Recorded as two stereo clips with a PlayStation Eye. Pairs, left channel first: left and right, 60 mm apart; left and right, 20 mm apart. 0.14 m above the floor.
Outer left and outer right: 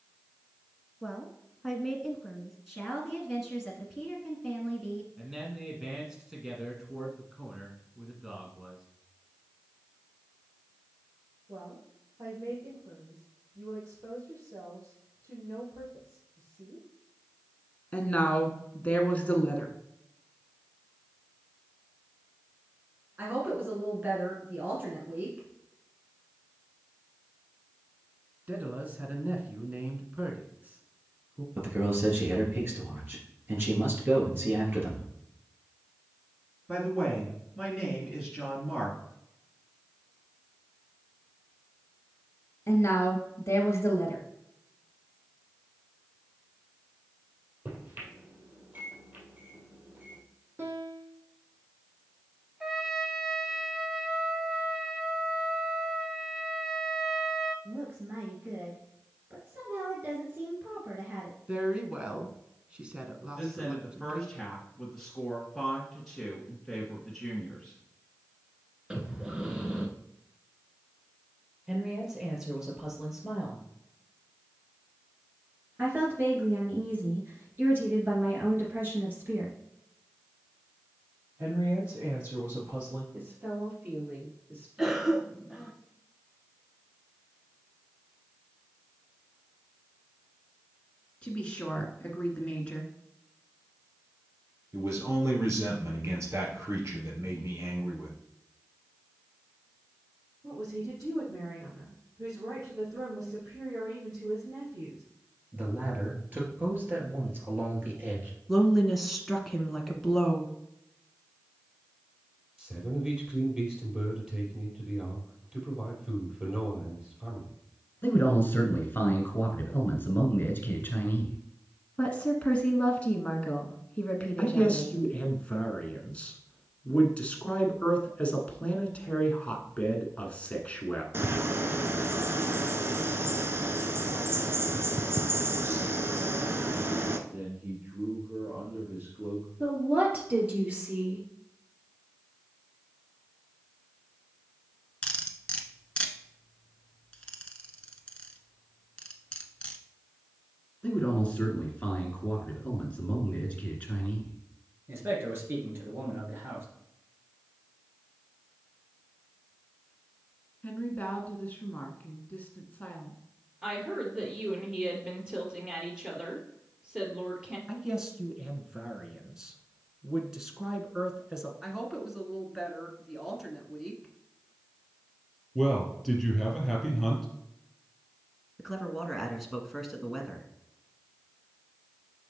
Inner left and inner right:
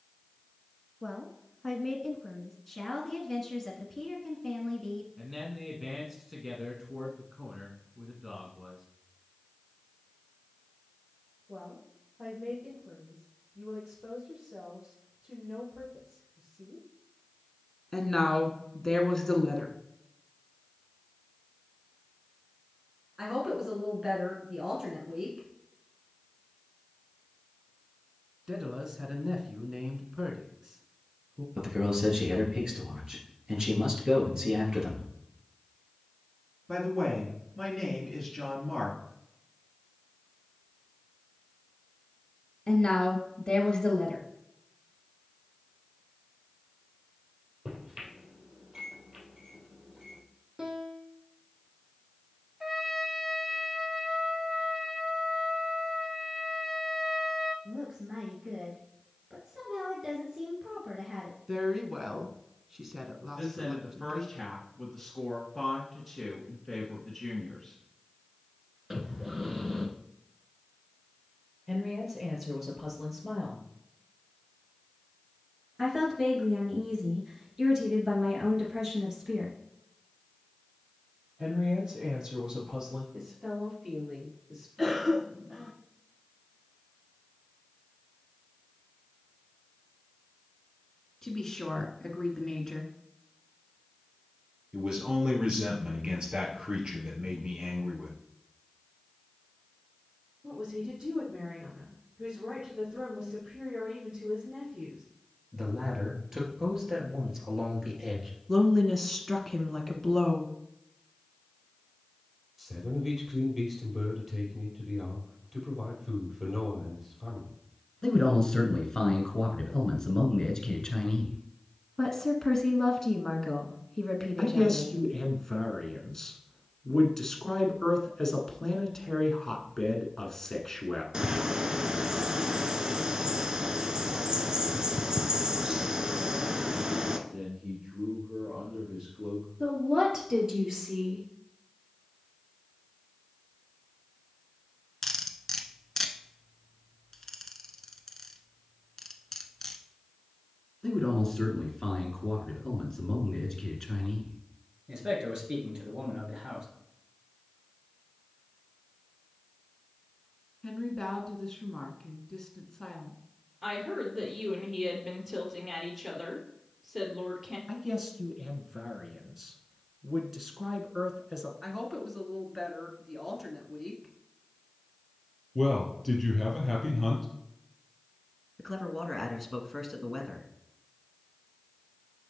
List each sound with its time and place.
1.0 s a woman speaking: centre (ahead or behind), 1.1 m
2.7 s a woman speaking: 5° right (ahead or behind), 1.5 m
5.2 s a man speaking: 10° right (ahead or behind), 1.3 m
11.5 s a woman speaking: 70° right (ahead or behind), 3.5 m
17.9 s a woman speaking: 25° left (ahead or behind), 1.3 m
23.2 s a woman speaking: 35° right (ahead or behind), 1.7 m
28.5 s a man speaking: 35° right (ahead or behind), 1.2 m
31.6 s a man speaking: 45° right (ahead or behind), 3 m
36.7 s a man speaking: 10° right (ahead or behind), 1.7 m
42.7 s a woman speaking: 45° left (ahead or behind), 1.7 m
47.6 s a microwave: 40° right (ahead or behind), 3.5 m
50.6 s a piano: 45° right (ahead or behind), 1.5 m
52.6 s a trumpet: 5° right (ahead or behind), 0.9 m
57.6 s a woman speaking: 35° right (ahead or behind), 2 m
61.5 s a woman speaking: 20° right (ahead or behind), 1.0 m
63.4 s a woman speaking: centre (ahead or behind), 1.6 m
68.9 s breathing: 20° right (ahead or behind), 1.3 m
71.7 s a woman speaking: 20° right (ahead or behind), 2.5 m
75.8 s a woman speaking: 40° right (ahead or behind), 2.5 m
81.4 s a woman speaking: 50° right (ahead or behind), 4 m
83.1 s a woman speaking: 35° right (ahead or behind), 3.5 m
84.8 s a cough: 10° right (ahead or behind), 1.3 m
91.2 s a woman speaking: 20° left (ahead or behind), 1.8 m
94.7 s a man speaking: 65° right (ahead or behind), 3 m
100.4 s a woman speaking: 65° right (ahead or behind), 3.5 m
105.5 s a man speaking: 35° right (ahead or behind), 3 m
108.5 s a woman speaking: centre (ahead or behind), 1.3 m
112.6 s a man speaking: 20° right (ahead or behind), 3.5 m
118.0 s a man speaking: 40° left (ahead or behind), 1.4 m
122.0 s a woman speaking: 20° left (ahead or behind), 1.1 m
124.4 s a man speaking: 25° left (ahead or behind), 1.3 m
131.1 s a bird: 50° right (ahead or behind), 0.7 m
137.3 s a man speaking: 40° right (ahead or behind), 3 m
139.6 s a woman speaking: 30° right (ahead or behind), 2.5 m
145.0 s cutlery clinking: 20° left (ahead or behind), 0.8 m
150.8 s a man speaking: 20° left (ahead or behind), 1.8 m
154.9 s a man speaking: 45° right (ahead or behind), 2.5 m
160.6 s a woman speaking: 30° left (ahead or behind), 1.3 m
163.6 s a woman speaking: 15° right (ahead or behind), 2.5 m
167.7 s a man speaking: 10° right (ahead or behind), 1.4 m
171.6 s a woman speaking: 5° right (ahead or behind), 1.6 m
175.6 s a man speaking: centre (ahead or behind), 2.5 m
178.6 s a man speaking: centre (ahead or behind), 1.2 m